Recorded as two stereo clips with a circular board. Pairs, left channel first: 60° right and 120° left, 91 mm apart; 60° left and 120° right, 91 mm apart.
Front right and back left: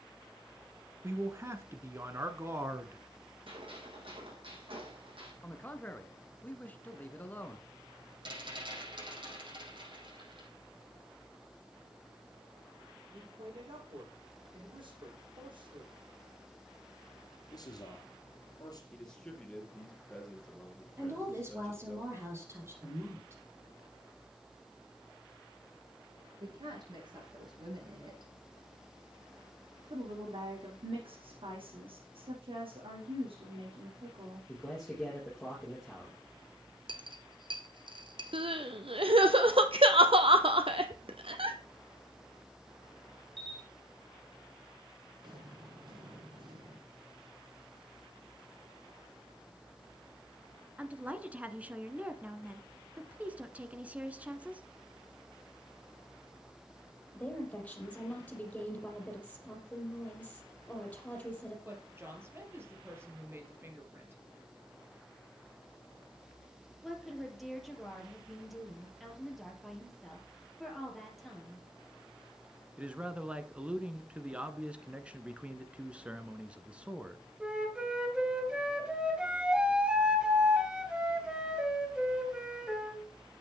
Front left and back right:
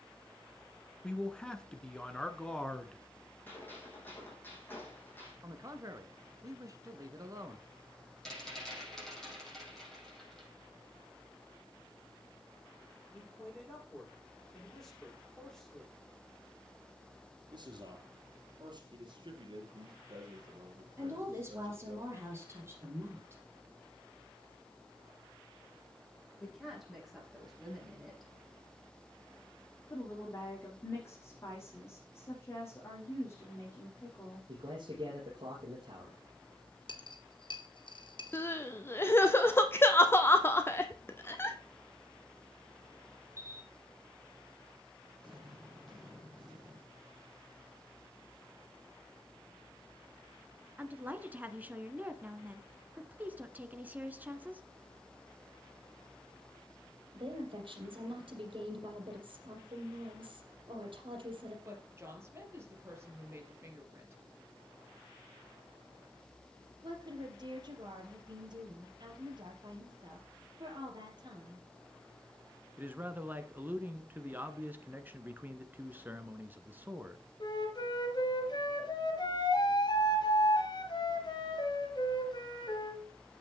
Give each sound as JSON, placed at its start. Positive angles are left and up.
{"t": 1.0, "sound": "a man speaking", "azimuth_deg": 130, "distance_m": 1.3}
{"t": 3.5, "sound": "a gunshot", "azimuth_deg": 130, "distance_m": 6.0}
{"t": 5.4, "sound": "a man speaking", "azimuth_deg": -120, "distance_m": 1.4}
{"t": 8.2, "sound": "a rattle", "azimuth_deg": 145, "distance_m": 6.5}
{"t": 13.1, "sound": "a man speaking", "azimuth_deg": 145, "distance_m": 7.5}
{"t": 17.5, "sound": "a man speaking", "azimuth_deg": -95, "distance_m": 2.5}
{"t": 18.9, "sound": "a man speaking", "azimuth_deg": -140, "distance_m": 3.5}
{"t": 21.0, "sound": "a woman speaking", "azimuth_deg": 180, "distance_m": 4.0}
{"t": 26.4, "sound": "a woman speaking", "azimuth_deg": 150, "distance_m": 7.0}
{"t": 29.9, "sound": "a woman speaking", "azimuth_deg": 120, "distance_m": 5.0}
{"t": 34.5, "sound": "a man speaking", "azimuth_deg": -145, "distance_m": 4.5}
{"t": 36.9, "sound": "a dropped coin", "azimuth_deg": 90, "distance_m": 1.2}
{"t": 38.3, "sound": "crying", "azimuth_deg": 125, "distance_m": 1.3}
{"t": 43.4, "sound": "a camera shutter", "azimuth_deg": 120, "distance_m": 3.5}
{"t": 45.2, "sound": "an explosion", "azimuth_deg": 150, "distance_m": 6.5}
{"t": 50.8, "sound": "a woman speaking", "azimuth_deg": 180, "distance_m": 1.3}
{"t": 57.1, "sound": "a woman speaking", "azimuth_deg": -135, "distance_m": 5.0}
{"t": 61.6, "sound": "a woman speaking", "azimuth_deg": 180, "distance_m": 4.0}
{"t": 66.8, "sound": "a woman speaking", "azimuth_deg": -150, "distance_m": 4.0}
{"t": 72.8, "sound": "a man speaking", "azimuth_deg": -175, "distance_m": 1.2}
{"t": 77.4, "sound": "a flute", "azimuth_deg": 40, "distance_m": 2.5}